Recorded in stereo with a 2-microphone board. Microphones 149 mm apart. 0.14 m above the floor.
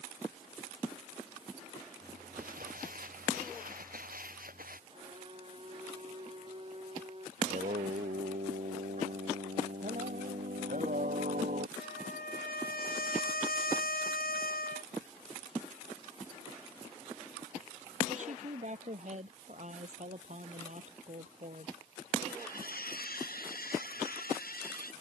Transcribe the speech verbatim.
Back her head, her eyes fell upon the nautical board.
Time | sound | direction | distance
2.0 | crumpling | 70° right (ahead or behind) | ?
4.9 | a violin | 40° right (ahead or behind) | ?
7.4 | singing | 65° right (ahead or behind) | ?
11.8 | a trumpet | 80° left | ?
18.1 | a woman speaking | 55° right (ahead or behind) | ?
22.3 | cutlery clinking | 85° left | ?